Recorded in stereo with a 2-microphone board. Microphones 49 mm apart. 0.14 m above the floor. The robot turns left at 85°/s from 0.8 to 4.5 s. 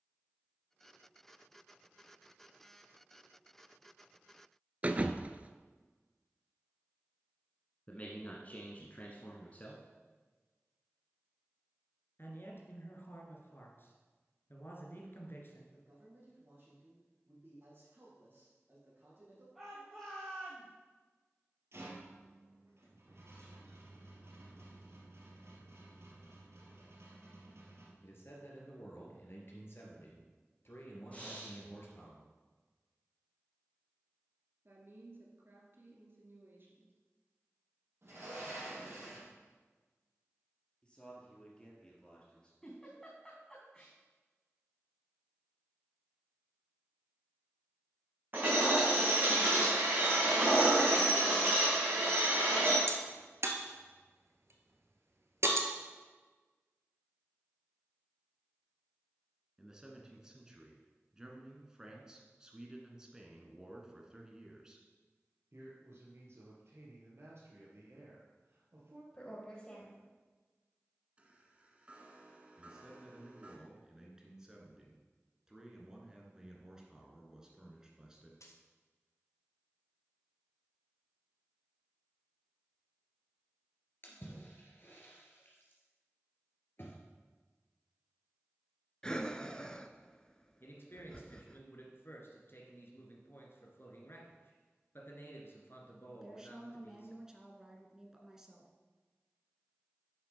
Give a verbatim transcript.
But may he not change and transform himself? And yet, in her heart of hearts, there was a deep conviction. The government at Washington would be as helpless as the Continental Batman! It is said that in the world, in eighteen seventy, three and one-half million horsepower. By means of crafty insinuations. He saw that he would again be obliged to explain. In the seventeenth century, Germany, France, Sweden, and Spain warred for thirty years. Here was a means of obtaining the mastery of the air. A for- per order of Sandler. It is said that in the world, in eighteen seventy, three and one-half million horsepower was furnished by state. Inexperienced fishermen would at first have taken these moving points for floating wreckage, but the natives of Fontebourg There were shall not no man nor child ride with me but myself.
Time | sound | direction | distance
4.8 | a thud | 30° right (ahead or behind) | 0.6 m
7.9 | a man speaking | 30° left (ahead or behind) | 1.3 m
12.2 | a man speaking | 50° left (ahead or behind) | 2 m
15.7 | a man speaking | 45° right (ahead or behind) | 5.5 m
19.6 | a shout | 5° right (ahead or behind) | 3 m
21.7 | a rattle | 60° right (ahead or behind) | 2.5 m
28.0 | a man speaking | 50° left (ahead or behind) | 3.5 m
31.1 | breathing | 25° left (ahead or behind) | 3 m
34.6 | a woman speaking | 50° right (ahead or behind) | 2.5 m
38.0 | a sliding door | 50° right (ahead or behind) | 5.5 m
40.8 | a man speaking | 20° left (ahead or behind) | 3.5 m
42.6 | a giggle | 10° left (ahead or behind) | 3.5 m
48.3 | hammering | 40° right (ahead or behind) | 4.5 m
52.9 | a crack | 60° right (ahead or behind) | 1.4 m
59.6 | a man speaking | 10° right (ahead or behind) | 1.8 m
65.5 | a man speaking | 60° right (ahead or behind) | 3.5 m
69.1 | a woman speaking | 15° left (ahead or behind) | 4 m
71.2 | a chime | 25° right (ahead or behind) | 1.6 m
72.6 | a man speaking | 10° right (ahead or behind) | 2 m
78.4 | a dropped coin | 80° left | 1.9 m
84.0 | a splash | 45° left (ahead or behind) | 3 m
89.0 | breathing | 15° left (ahead or behind) | 0.6 m
90.6 | a man speaking | 50° left (ahead or behind) | 2.0 m
96.1 | a woman speaking | 10° right (ahead or behind) | 1.6 m